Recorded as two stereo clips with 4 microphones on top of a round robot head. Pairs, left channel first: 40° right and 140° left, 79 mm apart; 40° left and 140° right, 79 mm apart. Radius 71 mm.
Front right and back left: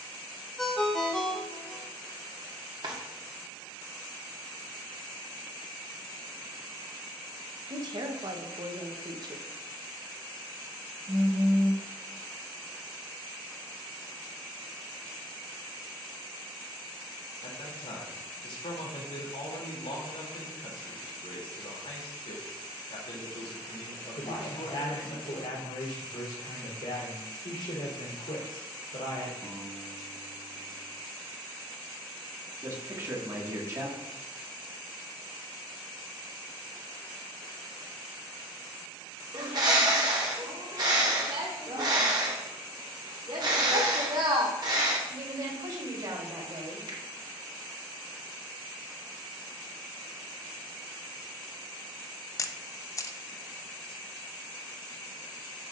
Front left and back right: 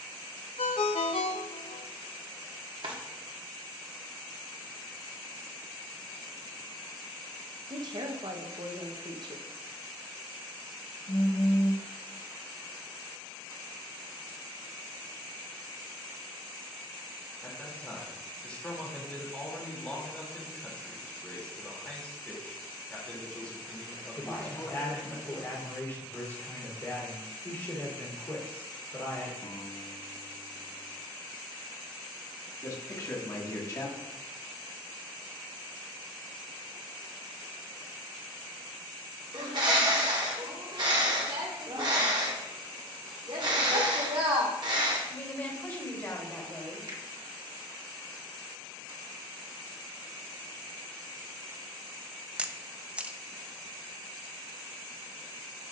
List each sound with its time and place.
0.6 s a ringtone: 50° left, 0.6 m
2.8 s a drawer: 175° right, 1.3 m
7.7 s a woman speaking: straight behind, 1.1 m
11.1 s a phone buzzing: 65° left, 1.8 m
17.4 s a man speaking: 40° right, 3 m
24.1 s a man speaking: 25° right, 3.5 m
29.4 s a guitar: 70° left, 2 m
32.6 s a man speaking: 90° left, 2 m
39.3 s a bird: 175° right, 1.2 m
45.1 s a woman speaking: 100° left, 3 m
46.9 s a finger snap: 175° left, 1.4 m
52.4 s a camera shutter: 70° right, 0.6 m